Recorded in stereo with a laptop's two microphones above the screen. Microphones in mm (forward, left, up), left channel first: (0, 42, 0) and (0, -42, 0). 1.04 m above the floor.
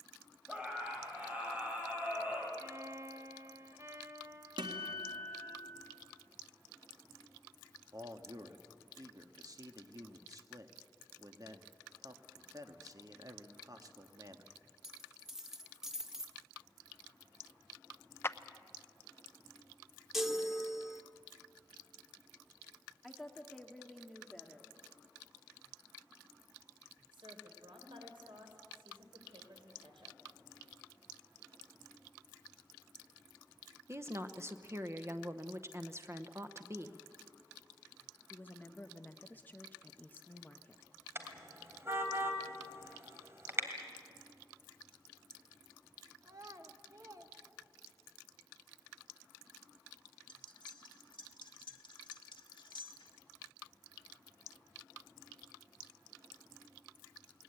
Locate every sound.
0.5 s a scream: 10° right (ahead or behind), 7 m; by 2.5 s 20° right (ahead or behind), 9 m
2.6 s a violin: 35° right (ahead or behind), 1.2 m
4.6 s a guitar: 70° right (ahead or behind), 1.9 m
7.9 s a man speaking: 45° right (ahead or behind), 1.5 m
14.8 s a dropped coin: 5° right (ahead or behind), 0.7 m
18.2 s a clap: 30° left (ahead or behind), 0.6 m
20.1 s a chime: 5° right (ahead or behind), 0.8 m
23.0 s a woman speaking: centre (ahead or behind), 2 m
27.1 s a woman speaking: 85° right, 3.5 m
33.9 s a woman speaking: 35° right (ahead or behind), 0.9 m
38.3 s a woman speaking: 20° left (ahead or behind), 0.9 m
41.1 s a car horn: 30° right (ahead or behind), 2.5 m
46.2 s a child speaking: 40° right (ahead or behind), 1.0 m
50.3 s cutlery clinking: 70° left (ahead or behind), 1.0 m